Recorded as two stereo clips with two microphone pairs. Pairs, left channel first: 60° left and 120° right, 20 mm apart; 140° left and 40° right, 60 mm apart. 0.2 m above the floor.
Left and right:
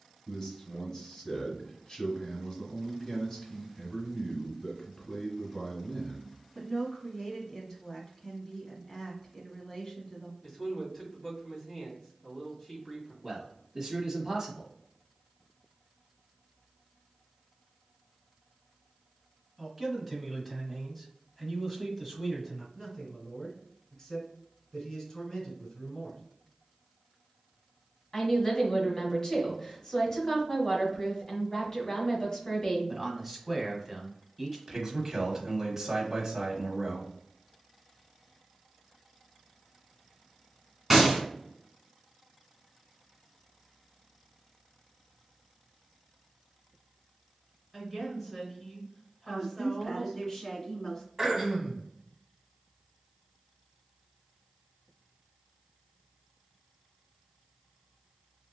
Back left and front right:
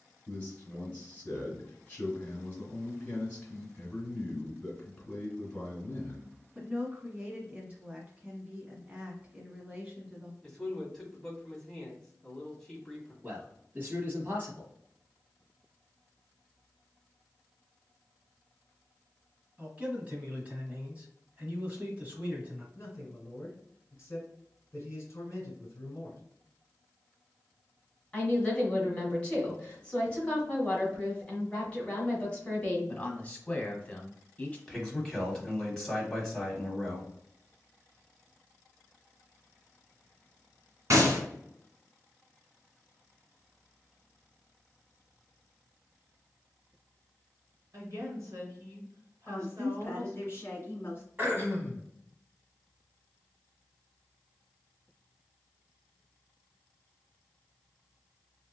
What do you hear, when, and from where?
0.3 s a man speaking: 80° left, 1.7 m
6.5 s a woman speaking: 15° left, 1.6 m
10.4 s a man speaking: 65° left, 1.8 m
13.2 s a man speaking: 55° right, 1.0 m
19.6 s a man speaking: 5° right, 1.4 m
22.8 s a man speaking: 110° left, 1.7 m
28.1 s a woman speaking: 80° left, 1.8 m
32.9 s a man speaking: 170° left, 1.2 m
34.7 s a man speaking: 160° right, 1.0 m
40.9 s a gunshot: 40° right, 1.8 m
47.7 s a woman speaking: 30° right, 1.9 m
49.3 s a woman speaking: 125° left, 1.6 m
51.2 s throat clearing: 60° right, 1.5 m